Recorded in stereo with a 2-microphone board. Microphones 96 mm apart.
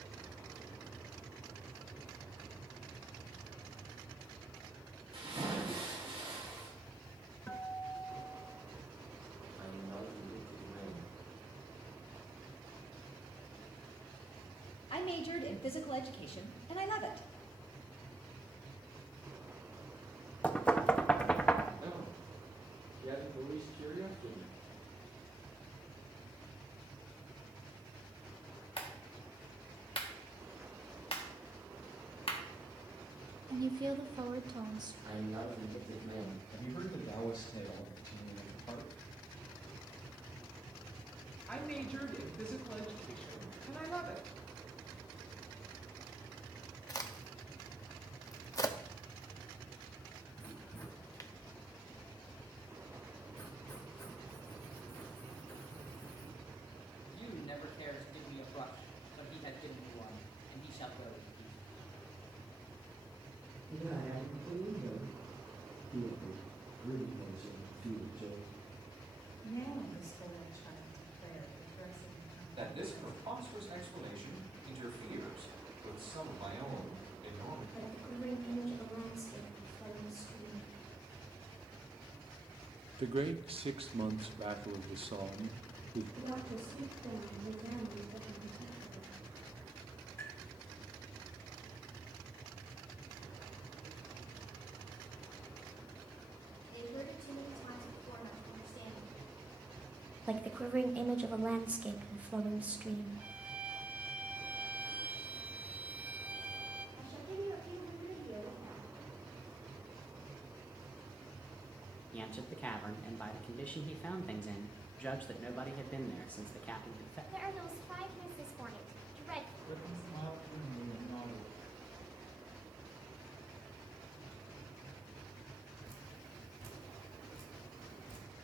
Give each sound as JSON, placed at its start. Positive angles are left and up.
{"t": 5.1, "sound": "a splash", "side_deg": -75, "distance_m": 6.0}
{"t": 7.5, "sound": "a guitar", "side_deg": 20, "distance_m": 1.0}
{"t": 9.6, "sound": "a man speaking", "side_deg": -25, "distance_m": 5.5}
{"t": 14.9, "sound": "a woman speaking", "side_deg": 80, "distance_m": 1.5}
{"t": 20.4, "sound": "knocking", "side_deg": 10, "distance_m": 0.7}
{"t": 21.8, "sound": "a man speaking", "side_deg": -45, "distance_m": 1.7}
{"t": 28.8, "sound": "a clap", "side_deg": 75, "distance_m": 1.4}
{"t": 33.5, "sound": "a woman speaking", "side_deg": -50, "distance_m": 1.0}
{"t": 35.0, "sound": "a man speaking", "side_deg": -70, "distance_m": 5.0}
{"t": 36.5, "sound": "a man speaking", "side_deg": 55, "distance_m": 3.0}
{"t": 41.5, "sound": "a woman speaking", "side_deg": 10, "distance_m": 2.0}
{"t": 46.9, "sound": "a crack", "side_deg": 35, "distance_m": 0.8}
{"t": 50.4, "sound": "writing", "side_deg": 25, "distance_m": 3.5}
{"t": 57.1, "sound": "a man speaking", "side_deg": 65, "distance_m": 2.0}
{"t": 63.7, "sound": "a man speaking", "side_deg": -30, "distance_m": 3.0}
{"t": 69.4, "sound": "a woman speaking", "side_deg": 40, "distance_m": 3.0}
{"t": 72.6, "sound": "a man speaking", "side_deg": -85, "distance_m": 4.0}
{"t": 77.7, "sound": "a woman speaking", "side_deg": 0, "distance_m": 4.5}
{"t": 83.0, "sound": "a man speaking", "side_deg": -75, "distance_m": 0.9}
{"t": 86.2, "sound": "a woman speaking", "side_deg": -70, "distance_m": 2.5}
{"t": 90.2, "sound": "tapping", "side_deg": 20, "distance_m": 5.0}
{"t": 96.7, "sound": "a woman speaking", "side_deg": 75, "distance_m": 3.0}
{"t": 100.3, "sound": "a woman speaking", "side_deg": -15, "distance_m": 1.0}
{"t": 103.2, "sound": "a violin", "side_deg": -15, "distance_m": 0.5}
{"t": 107.0, "sound": "a woman speaking", "side_deg": -55, "distance_m": 2.0}
{"t": 112.1, "sound": "a man speaking", "side_deg": 15, "distance_m": 0.8}
{"t": 117.3, "sound": "a woman speaking", "side_deg": -10, "distance_m": 1.3}
{"t": 119.7, "sound": "a man speaking", "side_deg": 65, "distance_m": 3.5}
{"t": 125.8, "sound": "dripping", "side_deg": -50, "distance_m": 1.7}